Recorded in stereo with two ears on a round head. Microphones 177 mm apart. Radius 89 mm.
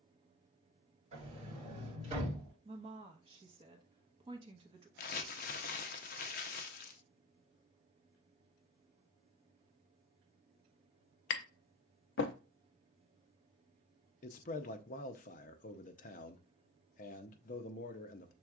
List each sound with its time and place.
1.1 s a sliding door: 35° right (ahead or behind), 2.5 m
2.6 s a woman speaking: 25° right (ahead or behind), 0.9 m
5.0 s crumpling: 45° left (ahead or behind), 0.6 m
11.3 s tapping: 60° left (ahead or behind), 0.5 m
14.2 s a man speaking: 40° left (ahead or behind), 0.5 m